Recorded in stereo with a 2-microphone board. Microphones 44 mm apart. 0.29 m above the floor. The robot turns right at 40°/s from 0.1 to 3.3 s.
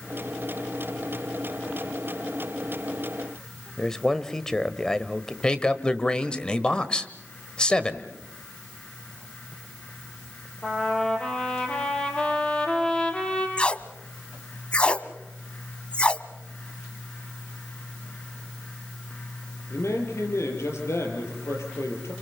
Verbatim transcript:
There's one feature of the Idaho... Take up their grains in a box. Seven. The man came in just then with a fresh plate of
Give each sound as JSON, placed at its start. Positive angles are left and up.
{"t": 3.8, "sound": "a man speaking", "side_deg": 10, "distance_m": 0.9}
{"t": 5.4, "sound": "a man speaking", "side_deg": 20, "distance_m": 1.2}
{"t": 10.6, "sound": "a trumpet", "side_deg": 25, "distance_m": 4.5}
{"t": 13.6, "sound": "tape being pulled", "side_deg": 25, "distance_m": 0.8}
{"t": 19.7, "sound": "a man speaking", "side_deg": 80, "distance_m": 7.0}